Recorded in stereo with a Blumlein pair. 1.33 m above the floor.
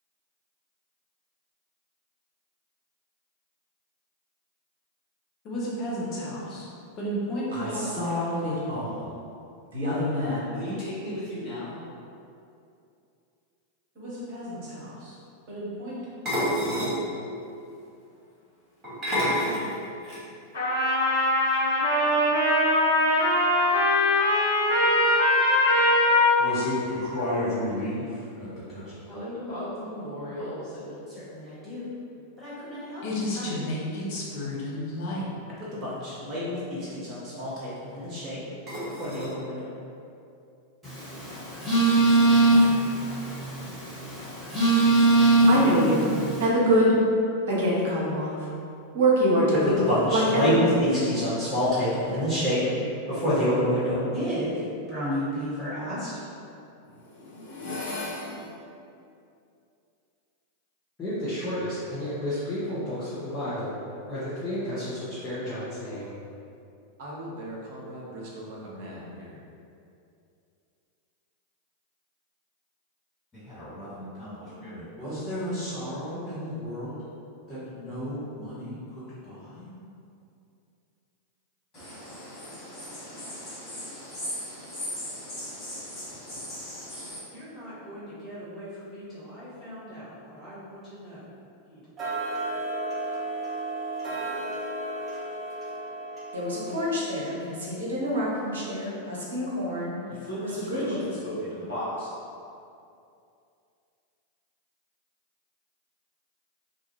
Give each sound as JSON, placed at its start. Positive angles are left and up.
{"t": 5.5, "sound": "a woman speaking", "azimuth_deg": 35, "distance_m": 0.7}
{"t": 7.5, "sound": "a man speaking", "azimuth_deg": -65, "distance_m": 1.0}
{"t": 10.5, "sound": "a man speaking", "azimuth_deg": 40, "distance_m": 1.2}
{"t": 13.9, "sound": "a woman speaking", "azimuth_deg": -40, "distance_m": 1.1}
{"t": 16.2, "sound": "dishes clattering", "azimuth_deg": -20, "distance_m": 1.2}
{"t": 20.5, "sound": "a trumpet", "azimuth_deg": 70, "distance_m": 1.2}
{"t": 26.4, "sound": "a man speaking", "azimuth_deg": 10, "distance_m": 1.6}
{"t": 29.1, "sound": "a woman speaking", "azimuth_deg": 20, "distance_m": 1.7}
{"t": 31.1, "sound": "a woman speaking", "azimuth_deg": 0, "distance_m": 1.3}
{"t": 33.0, "sound": "a woman speaking", "azimuth_deg": 50, "distance_m": 0.7}
{"t": 35.5, "sound": "a man speaking", "azimuth_deg": -30, "distance_m": 0.6}
{"t": 38.7, "sound": "dishes clattering", "azimuth_deg": -30, "distance_m": 1.0}
{"t": 40.8, "sound": "a phone buzzing", "azimuth_deg": -5, "distance_m": 1.3}
{"t": 45.5, "sound": "a woman speaking", "azimuth_deg": -55, "distance_m": 0.7}
{"t": 49.5, "sound": "a man speaking", "azimuth_deg": 5, "distance_m": 1.3}
{"t": 54.1, "sound": "a woman speaking", "azimuth_deg": 10, "distance_m": 1.5}
{"t": 56.8, "sound": "a zipper", "azimuth_deg": 55, "distance_m": 0.7}
{"t": 61.0, "sound": "a man speaking", "azimuth_deg": 20, "distance_m": 0.8}
{"t": 67.0, "sound": "a man speaking", "azimuth_deg": -50, "distance_m": 0.6}
{"t": 73.3, "sound": "a man speaking", "azimuth_deg": 15, "distance_m": 1.9}
{"t": 75.0, "sound": "a woman speaking", "azimuth_deg": 15, "distance_m": 1.3}
{"t": 81.7, "sound": "a bird", "azimuth_deg": 30, "distance_m": 1.7}
{"t": 87.3, "sound": "a woman speaking", "azimuth_deg": 15, "distance_m": 1.3}
{"t": 92.0, "sound": "ticking", "azimuth_deg": -15, "distance_m": 0.9}
{"t": 96.3, "sound": "a woman speaking", "azimuth_deg": -65, "distance_m": 0.7}
{"t": 100.1, "sound": "a man speaking", "azimuth_deg": 70, "distance_m": 1.5}